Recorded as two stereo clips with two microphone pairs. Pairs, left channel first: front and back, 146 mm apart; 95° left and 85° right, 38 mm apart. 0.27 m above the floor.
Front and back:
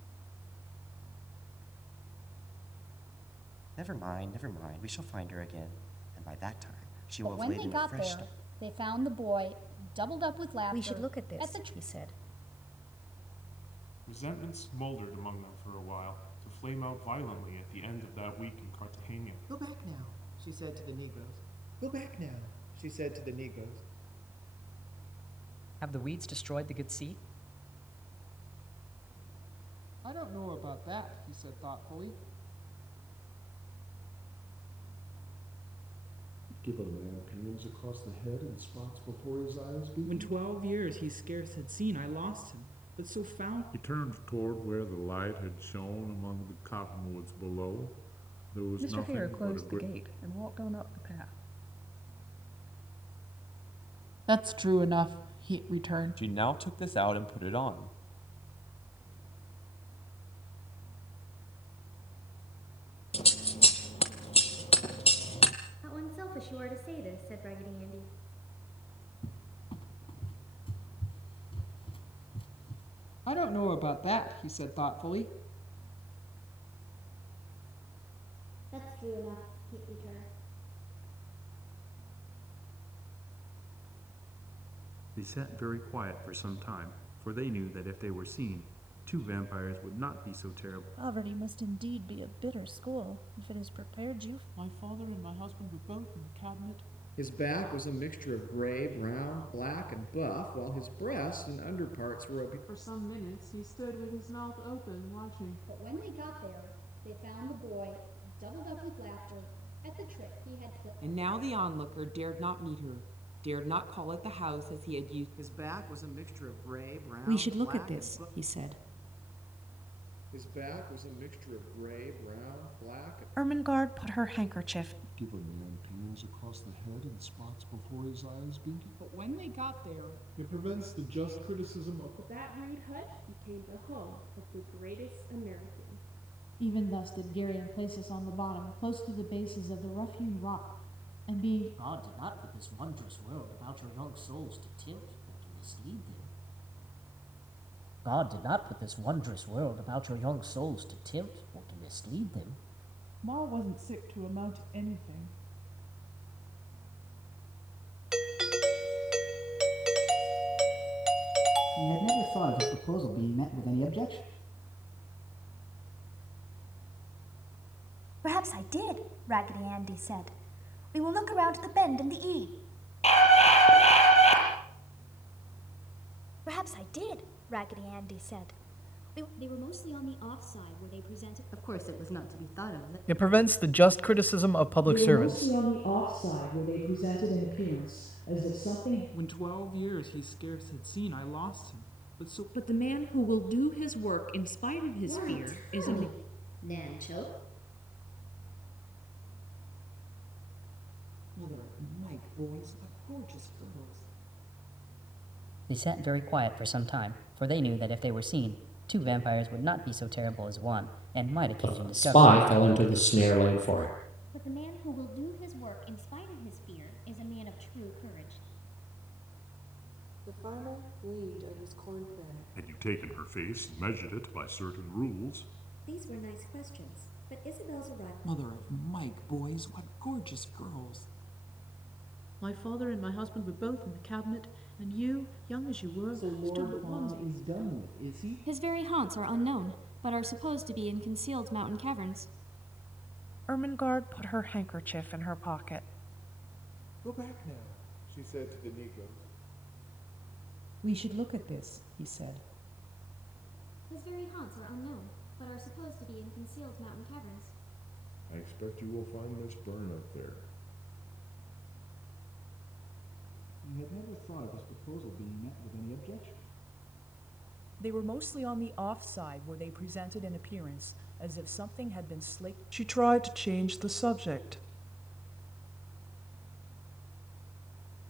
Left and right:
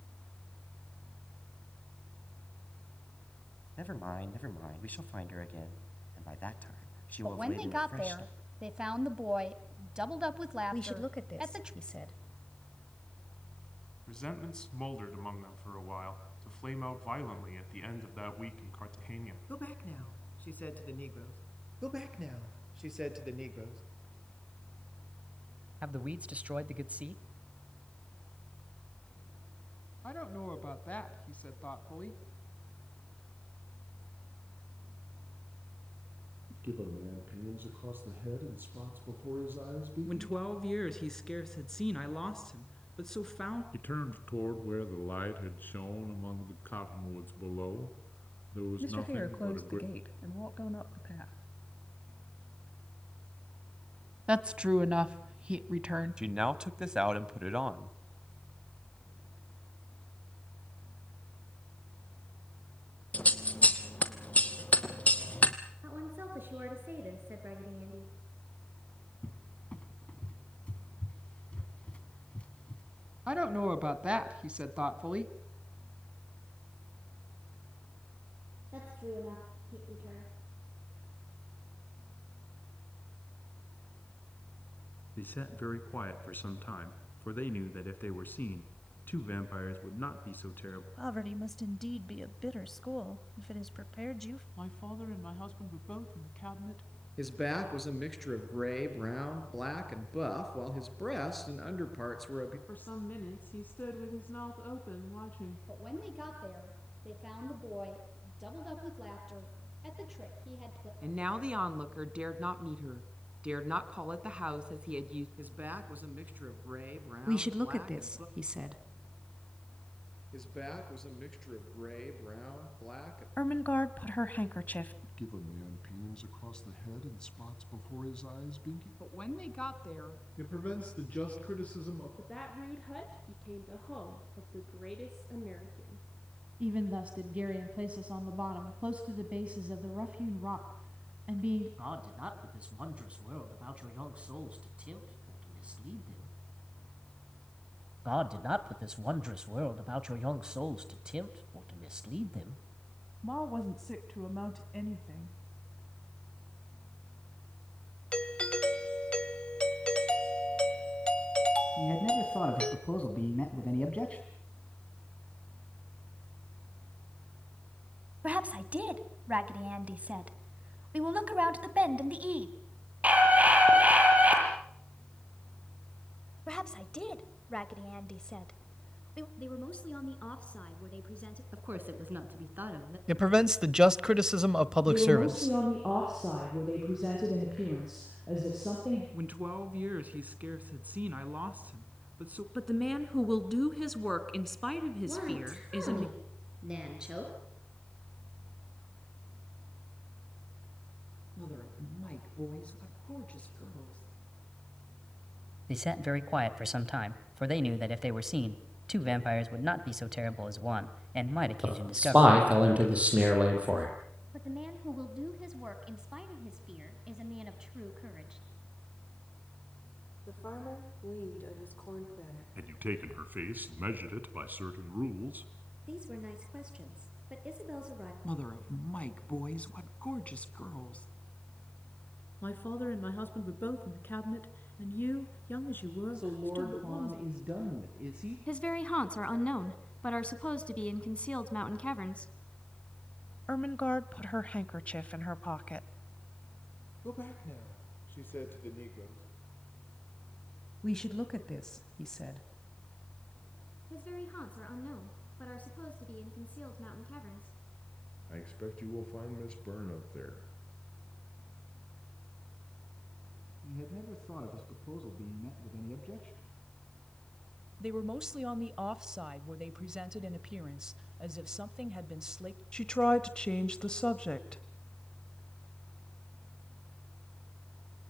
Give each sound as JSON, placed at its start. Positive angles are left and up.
{"t": 3.8, "sound": "a man speaking", "azimuth_deg": 90, "distance_m": 2.0}
{"t": 7.2, "sound": "a woman speaking", "azimuth_deg": -145, "distance_m": 1.3}
{"t": 10.7, "sound": "a woman speaking", "azimuth_deg": 85, "distance_m": 1.4}
{"t": 14.1, "sound": "a man speaking", "azimuth_deg": 25, "distance_m": 2.5}
{"t": 19.5, "sound": "a man speaking", "azimuth_deg": 125, "distance_m": 3.5}
{"t": 21.8, "sound": "a man speaking", "azimuth_deg": -160, "distance_m": 5.0}
{"t": 25.8, "sound": "a man speaking", "azimuth_deg": -85, "distance_m": 1.2}
{"t": 30.0, "sound": "a woman speaking", "azimuth_deg": 135, "distance_m": 2.0}
{"t": 36.5, "sound": "a man speaking", "azimuth_deg": -100, "distance_m": 6.5}
{"t": 40.0, "sound": "a man speaking", "azimuth_deg": 170, "distance_m": 3.0}
{"t": 43.7, "sound": "a man speaking", "azimuth_deg": 75, "distance_m": 3.0}
{"t": 48.8, "sound": "a woman speaking", "azimuth_deg": 105, "distance_m": 1.4}
{"t": 54.3, "sound": "a woman speaking", "azimuth_deg": -135, "distance_m": 1.5}
{"t": 56.2, "sound": "a man speaking", "azimuth_deg": -30, "distance_m": 1.4}
{"t": 63.1, "sound": "scissors", "azimuth_deg": 45, "distance_m": 1.6}
{"t": 65.8, "sound": "a woman speaking", "azimuth_deg": -90, "distance_m": 5.5}
{"t": 69.2, "sound": "a cupboard door", "azimuth_deg": 45, "distance_m": 2.5}
{"t": 73.3, "sound": "a woman speaking", "azimuth_deg": -35, "distance_m": 2.5}
{"t": 78.7, "sound": "a woman speaking", "azimuth_deg": -100, "distance_m": 8.5}
{"t": 85.2, "sound": "a man speaking", "azimuth_deg": 110, "distance_m": 3.0}
{"t": 90.9, "sound": "a woman speaking", "azimuth_deg": 175, "distance_m": 1.2}
{"t": 94.6, "sound": "a woman speaking", "azimuth_deg": 150, "distance_m": 2.5}
{"t": 97.2, "sound": "a man speaking", "azimuth_deg": 10, "distance_m": 4.0}
{"t": 102.7, "sound": "a woman speaking", "azimuth_deg": 65, "distance_m": 3.0}
{"t": 105.7, "sound": "a woman speaking", "azimuth_deg": -170, "distance_m": 6.0}
{"t": 111.0, "sound": "a woman speaking", "azimuth_deg": -140, "distance_m": 2.5}
{"t": 115.4, "sound": "a man speaking", "azimuth_deg": -110, "distance_m": 3.0}
{"t": 117.3, "sound": "a woman speaking", "azimuth_deg": -145, "distance_m": 2.0}
{"t": 120.3, "sound": "a man speaking", "azimuth_deg": 170, "distance_m": 6.0}
{"t": 123.4, "sound": "a woman speaking", "azimuth_deg": 95, "distance_m": 1.3}
{"t": 125.0, "sound": "a man speaking", "azimuth_deg": 155, "distance_m": 2.0}
{"t": 129.0, "sound": "a woman speaking", "azimuth_deg": 155, "distance_m": 3.0}
{"t": 130.4, "sound": "a man speaking", "azimuth_deg": 140, "distance_m": 4.5}
{"t": 132.2, "sound": "a woman speaking", "azimuth_deg": 180, "distance_m": 3.5}
{"t": 136.6, "sound": "a woman speaking", "azimuth_deg": -45, "distance_m": 2.5}
{"t": 141.8, "sound": "a man speaking", "azimuth_deg": -135, "distance_m": 3.0}
{"t": 148.1, "sound": "a man speaking", "azimuth_deg": -140, "distance_m": 1.3}
{"t": 153.2, "sound": "a woman speaking", "azimuth_deg": 175, "distance_m": 1.9}
{"t": 158.1, "sound": "a doorbell", "azimuth_deg": 100, "distance_m": 1.9}
{"t": 161.8, "sound": "a man speaking", "azimuth_deg": 50, "distance_m": 3.0}
{"t": 168.2, "sound": "a woman speaking", "azimuth_deg": -115, "distance_m": 2.5}
{"t": 173.0, "sound": "a scream", "azimuth_deg": -40, "distance_m": 9.0}
{"t": 176.5, "sound": "a woman speaking", "azimuth_deg": 90, "distance_m": 1.2}
{"t": 179.4, "sound": "a woman speaking", "azimuth_deg": 40, "distance_m": 4.0}
{"t": 181.5, "sound": "a woman speaking", "azimuth_deg": -70, "distance_m": 3.5}
{"t": 183.1, "sound": "a man speaking", "azimuth_deg": -65, "distance_m": 0.9}
{"t": 184.9, "sound": "a woman speaking", "azimuth_deg": -5, "distance_m": 9.0}
{"t": 189.1, "sound": "a man speaking", "azimuth_deg": -50, "distance_m": 3.0}
{"t": 192.6, "sound": "a woman speaking", "azimuth_deg": 10, "distance_m": 2.5}
{"t": 195.1, "sound": "a woman speaking", "azimuth_deg": -20, "distance_m": 5.5}
{"t": 201.4, "sound": "a woman speaking", "azimuth_deg": 150, "distance_m": 5.0}
{"t": 205.7, "sound": "a man speaking", "azimuth_deg": -155, "distance_m": 1.8}
{"t": 211.6, "sound": "a man speaking", "azimuth_deg": -35, "distance_m": 9.5}
{"t": 214.3, "sound": "a woman speaking", "azimuth_deg": -20, "distance_m": 2.5}
{"t": 220.3, "sound": "a woman speaking", "azimuth_deg": 125, "distance_m": 9.0}
{"t": 222.6, "sound": "a man speaking", "azimuth_deg": -70, "distance_m": 2.5}
{"t": 225.9, "sound": "a woman speaking", "azimuth_deg": -25, "distance_m": 7.0}
{"t": 228.2, "sound": "a woman speaking", "azimuth_deg": 50, "distance_m": 2.5}
{"t": 232.4, "sound": "a woman speaking", "azimuth_deg": 85, "distance_m": 4.0}
{"t": 236.1, "sound": "a woman speaking", "azimuth_deg": -130, "distance_m": 5.5}
{"t": 238.5, "sound": "a woman speaking", "azimuth_deg": 145, "distance_m": 2.5}
{"t": 243.5, "sound": "a woman speaking", "azimuth_deg": 75, "distance_m": 1.1}
{"t": 247.0, "sound": "a man speaking", "azimuth_deg": 75, "distance_m": 6.5}
{"t": 250.8, "sound": "a woman speaking", "azimuth_deg": 165, "distance_m": 1.5}
{"t": 253.9, "sound": "a woman speaking", "azimuth_deg": 50, "distance_m": 3.0}
{"t": 258.3, "sound": "a man speaking", "azimuth_deg": 35, "distance_m": 4.0}
{"t": 263.6, "sound": "a man speaking", "azimuth_deg": 30, "distance_m": 3.0}
{"t": 267.8, "sound": "a woman speaking", "azimuth_deg": -125, "distance_m": 1.3}
{"t": 272.7, "sound": "a woman speaking", "azimuth_deg": 100, "distance_m": 1.3}